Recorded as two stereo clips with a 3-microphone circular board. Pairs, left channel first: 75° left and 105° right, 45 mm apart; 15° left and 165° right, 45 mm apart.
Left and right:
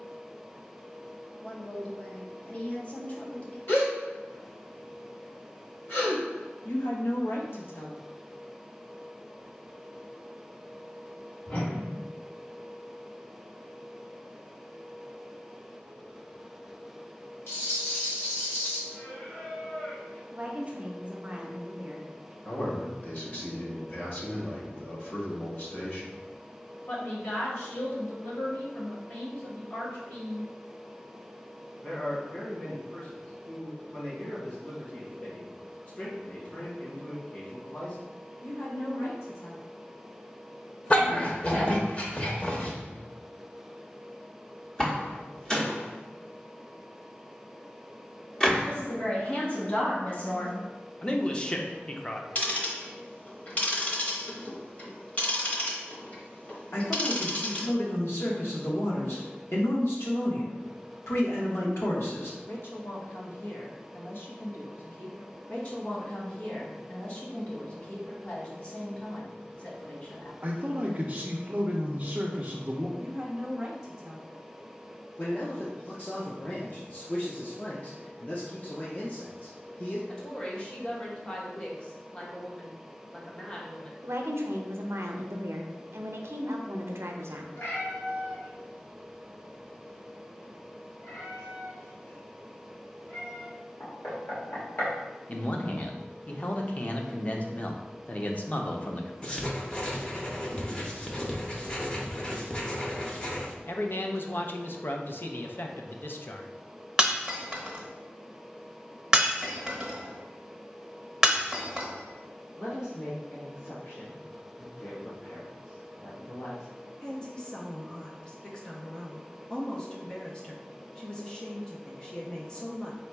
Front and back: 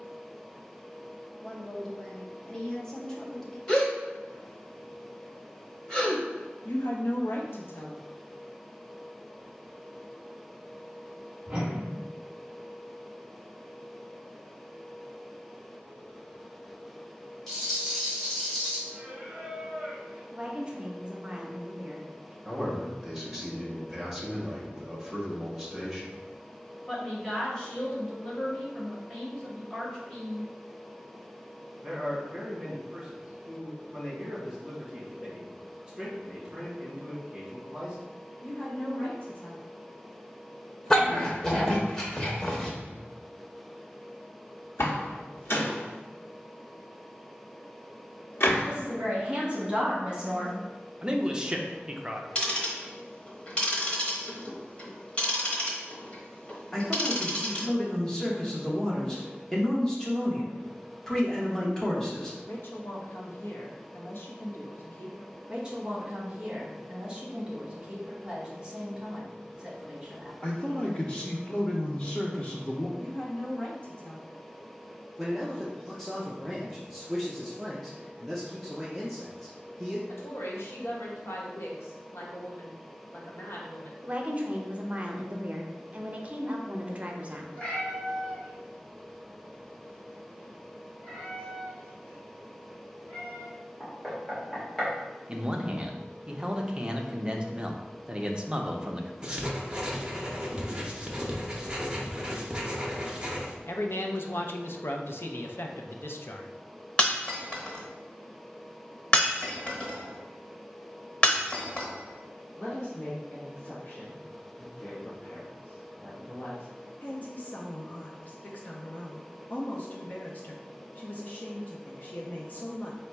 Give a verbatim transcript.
One rolled away, and he had some trouble to get... You had no right to tell. Wagon train is a mile in the rear. However, they succeeded in passing the night without further molestation. But may God shield and deliver me from the flames of the archfiend. There are very many persons who, when they hear of this liberty of faith, straightway turn it into an occasional license. You had no right to tell. This is a very handsome daughter, Miss North. An English ship, he cried. I thought I could see floating on the surface of the waters enormous chelonia, pre-Adamite tortoises. Rachel won't come here unless you can do it to keep her. Rachel won't come here unless you can do it to keep her pledge at the same time, said Felicia. I thought I could see floating on the surface of the water. You had no right to tell. When an elephant plucks off a branch and swishes his flanks, and thus keeps away insects, he is a Tory. She governed by the Whigs, like a woman, like a mad woman. Wagon train was a mile in the rear, and when it came up, one of the drivers asked, in one hand, he held a can of condensed milk that he had smuggled from the... Every man was watching the scrub to see the effect of the discharge. Let us make an exception in favor of Paris, nevertheless. Pansy saw eyes fixed on her own almost embarrassed her. She was ashamed to think she had made so much.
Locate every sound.
1.4 s a woman speaking: 85° left, 0.7 m
3.7 s a gasp: 90° left, 1.6 m
6.7 s a woman speaking: 45° left, 0.8 m
11.5 s a whoosh: 125° left, 1.1 m
17.5 s a rattle: 100° left, 1.4 m
18.9 s singing: 125° left, 1.7 m
20.3 s a woman speaking: 125° right, 0.7 m
22.4 s a man speaking: 115° left, 1.4 m
26.9 s a woman speaking: 100° left, 1.7 m
31.8 s a man speaking: 125° left, 1.7 m
38.4 s a woman speaking: 70° left, 1.9 m
40.9 s a dog barking: 75° left, 0.8 m
44.8 s a door slam: 5° left, 1.0 m
48.6 s a woman speaking: 130° left, 1.3 m
51.0 s a man speaking: 135° left, 0.5 m
52.4 s ticking: 55° left, 1.0 m
56.7 s a man speaking: 95° left, 1.2 m
62.5 s a woman speaking: 45° left, 0.9 m
65.5 s a woman speaking: 125° left, 1.5 m
70.4 s a man speaking: 45° right, 0.5 m
73.0 s a woman speaking: 25° right, 0.8 m
75.2 s a man speaking: 110° left, 0.6 m
80.1 s a woman speaking: 10° left, 1.1 m
84.0 s a woman speaking: 105° right, 0.6 m
87.5 s a cat meowing: 85° left, 2 m
93.8 s knocking: 100° left, 1.4 m
95.3 s a man speaking: 125° left, 0.6 m
99.2 s writing: 130° left, 0.7 m
103.7 s a man speaking: 40° left, 0.5 m
107.0 s breaking glass: 30° right, 1.0 m
112.6 s a woman speaking: 70° left, 1.0 m
117.0 s a woman speaking: 15° left, 0.5 m